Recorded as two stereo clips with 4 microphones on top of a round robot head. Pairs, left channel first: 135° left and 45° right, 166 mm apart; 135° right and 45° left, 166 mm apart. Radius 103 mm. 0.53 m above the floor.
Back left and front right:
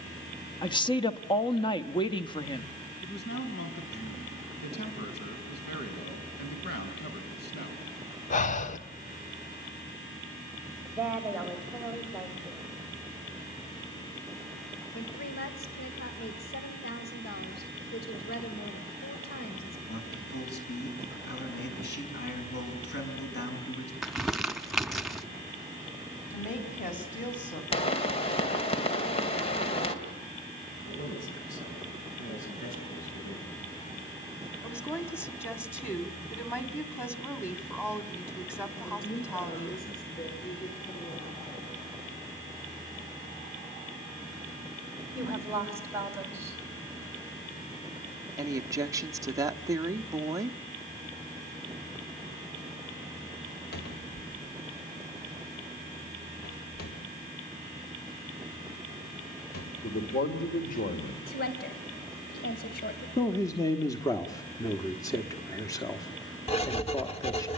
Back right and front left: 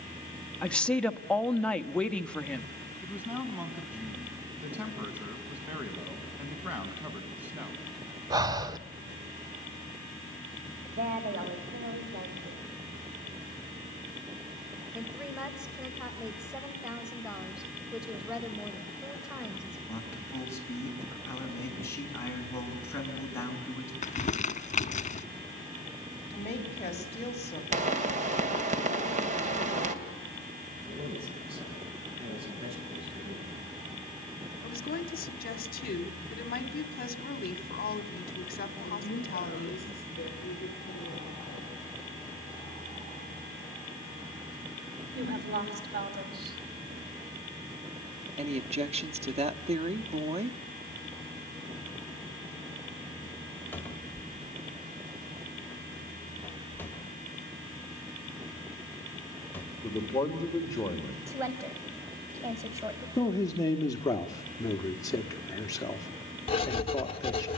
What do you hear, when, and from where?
0.6 s a woman speaking: 145° left, 1.2 m
3.0 s a man speaking: 125° left, 4.5 m
8.3 s breathing: 105° left, 1.2 m
10.9 s a woman speaking: 40° left, 3 m
14.9 s a woman speaking: 130° left, 2.5 m
19.9 s a man speaking: 150° left, 7 m
24.0 s crumpling: 135° right, 1.6 m
26.3 s a woman speaking: 175° left, 3.5 m
27.7 s a pop: 85° left, 3 m
30.8 s a man speaking: 100° left, 8 m
34.6 s a woman speaking: 150° right, 1.8 m
38.8 s a woman speaking: 165° right, 9.5 m
45.1 s a woman speaking: 30° left, 4.5 m
48.4 s a woman speaking: 15° left, 1.0 m
53.7 s a cupboard door: 145° left, 1.8 m
59.8 s a man speaking: 155° left, 2.5 m
61.3 s a woman speaking: 115° left, 3 m
63.2 s a man speaking: straight behind, 1.4 m
66.5 s writing: straight behind, 2 m